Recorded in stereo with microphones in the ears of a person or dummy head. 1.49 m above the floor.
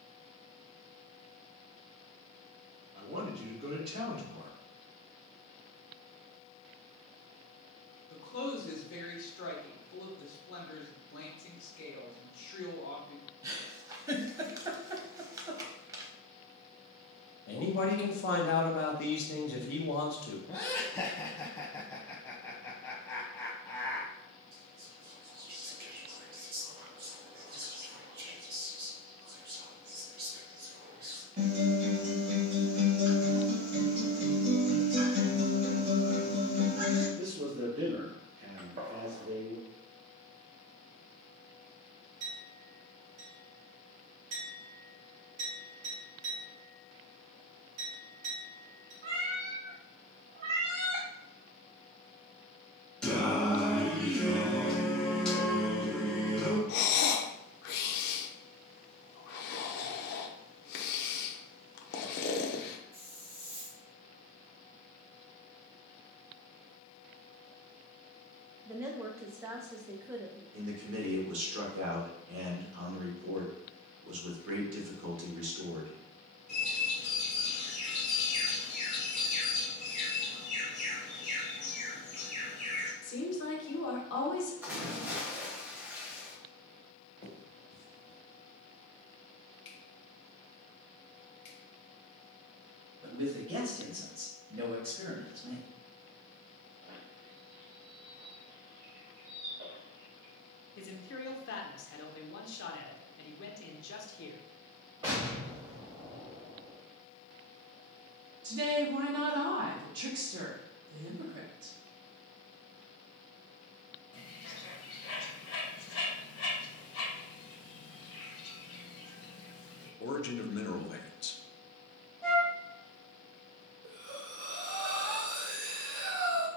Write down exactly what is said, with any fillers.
I wanted you to go to Challenge Park. The close is very striking, full of the splendors of glancing scales and shrill octave. Anybody can find out about these things if he wants to. This was their dinner, and as they The men worked as fast as they could have. In the committee, it was struck out, and on the report was with great difficulty restored. Seems like you are always... But with the guest incense, no experiment is made. His imperial fatness had only one shot at it, and he went in just here. Today, why not I, the trickster, the hypocrite? Origin of mineral veins.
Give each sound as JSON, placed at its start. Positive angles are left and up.
{"t": 2.9, "sound": "a man speaking", "side_deg": -65, "distance_m": 1.6}
{"t": 8.1, "sound": "a woman speaking", "side_deg": 80, "distance_m": 1.0}
{"t": 13.4, "sound": "a giggle", "side_deg": -20, "distance_m": 0.6}
{"t": 17.5, "sound": "a man speaking", "side_deg": 60, "distance_m": 0.8}
{"t": 20.5, "sound": "laughter", "side_deg": 20, "distance_m": 0.7}
{"t": 24.5, "sound": "whispering", "side_deg": -55, "distance_m": 0.8}
{"t": 31.4, "sound": "a guitar", "side_deg": -55, "distance_m": 2.0}
{"t": 37.2, "sound": "a man speaking", "side_deg": -80, "distance_m": 1.2}
{"t": 38.6, "sound": "a gunshot", "side_deg": -45, "distance_m": 0.7}
{"t": 42.2, "sound": "a clink", "side_deg": -70, "distance_m": 1.9}
{"t": 49.0, "sound": "a cat meowing", "side_deg": -50, "distance_m": 2.0}
{"t": 53.0, "sound": "singing", "side_deg": 0, "distance_m": 0.8}
{"t": 56.7, "sound": "breathing", "side_deg": 65, "distance_m": 0.6}
{"t": 62.9, "sound": "a hiss", "side_deg": -25, "distance_m": 1.2}
{"t": 68.7, "sound": "a woman speaking", "side_deg": -15, "distance_m": 0.5}
{"t": 70.5, "sound": "a man speaking", "side_deg": -75, "distance_m": 1.3}
{"t": 76.5, "sound": "a bird", "side_deg": 35, "distance_m": 0.9}
{"t": 83.0, "sound": "a woman speaking", "side_deg": 75, "distance_m": 1.3}
{"t": 84.6, "sound": "a splash", "side_deg": -15, "distance_m": 1.2}
{"t": 87.2, "sound": "a finger snap", "side_deg": 40, "distance_m": 0.8}
{"t": 93.0, "sound": "a man speaking", "side_deg": -30, "distance_m": 1.4}
{"t": 96.8, "sound": "a squeak", "side_deg": -65, "distance_m": 1.6}
{"t": 100.8, "sound": "a man speaking", "side_deg": 70, "distance_m": 0.8}
{"t": 105.0, "sound": "an explosion", "side_deg": -25, "distance_m": 1.5}
{"t": 108.4, "sound": "a woman speaking", "side_deg": -70, "distance_m": 0.8}
{"t": 114.1, "sound": "a bird", "side_deg": 80, "distance_m": 1.1}
{"t": 120.0, "sound": "a man speaking", "side_deg": 55, "distance_m": 0.6}
{"t": 122.2, "sound": "a flute", "side_deg": 5, "distance_m": 0.9}
{"t": 123.8, "sound": "breathing", "side_deg": -65, "distance_m": 0.6}